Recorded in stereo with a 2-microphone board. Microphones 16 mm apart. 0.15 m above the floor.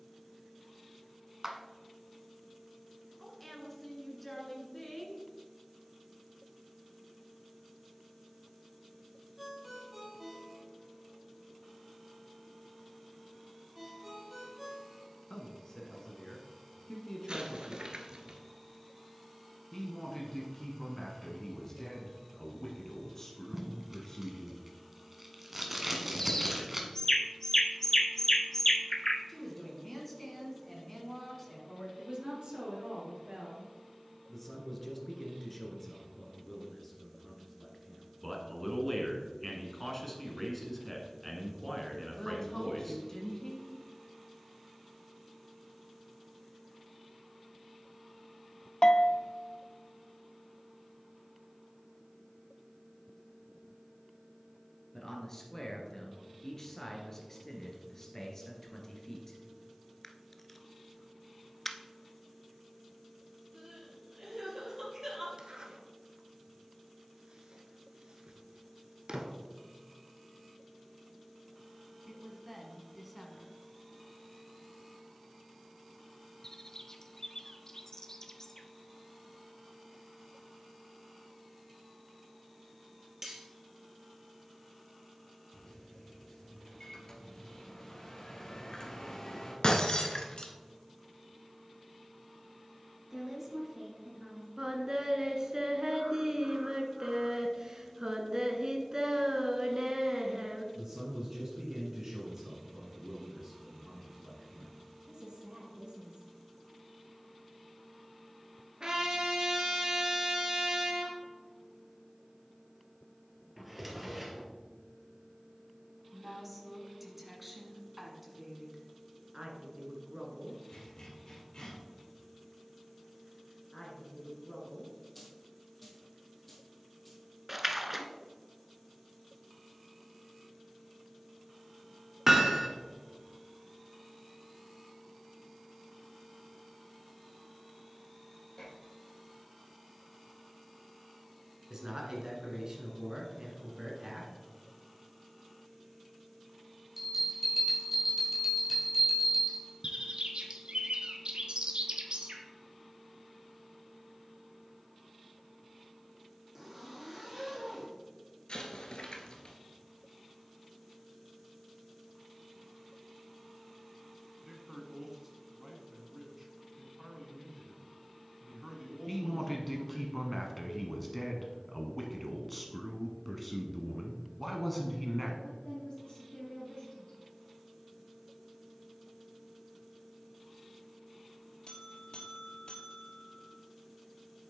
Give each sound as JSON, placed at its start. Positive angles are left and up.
{"t": 1.4, "sound": "a clap", "side_deg": -30, "distance_m": 1.2}
{"t": 3.2, "sound": "a woman speaking", "side_deg": 5, "distance_m": 1.8}
{"t": 9.4, "sound": "a ringtone", "side_deg": -10, "distance_m": 2.0}
{"t": 15.3, "sound": "a man speaking", "side_deg": 30, "distance_m": 1.3}
{"t": 17.3, "sound": "an explosion", "side_deg": -65, "distance_m": 1.1}
{"t": 19.7, "sound": "a man speaking", "side_deg": 25, "distance_m": 1.3}
{"t": 23.5, "sound": "tape being pulled", "side_deg": -15, "distance_m": 1.3}
{"t": 26.2, "sound": "a bird", "side_deg": 25, "distance_m": 0.7}
{"t": 29.3, "sound": "a woman speaking", "side_deg": 10, "distance_m": 1.7}
{"t": 32.0, "sound": "a woman speaking", "side_deg": -55, "distance_m": 2.5}
{"t": 34.3, "sound": "a man speaking", "side_deg": 10, "distance_m": 1.9}
{"t": 38.2, "sound": "a man speaking", "side_deg": 10, "distance_m": 1.7}
{"t": 42.2, "sound": "a woman speaking", "side_deg": 30, "distance_m": 1.7}
{"t": 48.8, "sound": "a bell", "side_deg": 50, "distance_m": 0.5}
{"t": 54.9, "sound": "a man speaking", "side_deg": 20, "distance_m": 2.0}
{"t": 60.0, "sound": "a camera shutter", "side_deg": 10, "distance_m": 0.6}
{"t": 63.5, "sound": "crying", "side_deg": -30, "distance_m": 3.0}
{"t": 65.4, "sound": "a zipper", "side_deg": -55, "distance_m": 1.0}
{"t": 72.1, "sound": "a woman speaking", "side_deg": -10, "distance_m": 1.4}
{"t": 76.4, "sound": "a bird", "side_deg": 35, "distance_m": 0.6}
{"t": 83.2, "sound": "cutlery clinking", "side_deg": -30, "distance_m": 2.0}
{"t": 85.5, "sound": "a microwave", "side_deg": 45, "distance_m": 1.9}
{"t": 89.6, "sound": "breaking glass", "side_deg": 50, "distance_m": 1.2}
{"t": 93.1, "sound": "a woman speaking", "side_deg": -25, "distance_m": 2.5}
{"t": 94.6, "sound": "singing", "side_deg": -40, "distance_m": 1.1}
{"t": 100.8, "sound": "a man speaking", "side_deg": -30, "distance_m": 1.8}
{"t": 105.0, "sound": "a woman speaking", "side_deg": -65, "distance_m": 3.0}
{"t": 108.8, "sound": "a trumpet", "side_deg": -50, "distance_m": 1.9}
{"t": 113.6, "sound": "a drawer", "side_deg": -10, "distance_m": 1.8}
{"t": 116.1, "sound": "a woman speaking", "side_deg": -15, "distance_m": 1.6}
{"t": 119.3, "sound": "a woman speaking", "side_deg": -50, "distance_m": 1.8}
{"t": 120.7, "sound": "a zipper", "side_deg": 45, "distance_m": 3.5}
{"t": 123.7, "sound": "a woman speaking", "side_deg": 50, "distance_m": 2.0}
{"t": 125.2, "sound": "a dropped coin", "side_deg": 5, "distance_m": 2.5}
{"t": 127.5, "sound": "a splash", "side_deg": -20, "distance_m": 0.7}
{"t": 132.3, "sound": "hammering", "side_deg": -25, "distance_m": 1.3}
{"t": 138.6, "sound": "dishes clattering", "side_deg": 45, "distance_m": 3.5}
{"t": 141.7, "sound": "a man speaking", "side_deg": -40, "distance_m": 2.0}
{"t": 147.0, "sound": "a bell", "side_deg": -20, "distance_m": 2.0}
{"t": 149.8, "sound": "a bird", "side_deg": -85, "distance_m": 0.9}
{"t": 156.6, "sound": "a zipper", "side_deg": -20, "distance_m": 3.0}
{"t": 158.5, "sound": "an explosion", "side_deg": 60, "distance_m": 1.3}
{"t": 164.4, "sound": "a man speaking", "side_deg": -20, "distance_m": 1.3}
{"t": 169.1, "sound": "a man speaking", "side_deg": 5, "distance_m": 1.0}
{"t": 175.4, "sound": "a woman speaking", "side_deg": 60, "distance_m": 3.5}
{"t": 181.7, "sound": "a buzzer", "side_deg": 75, "distance_m": 1.2}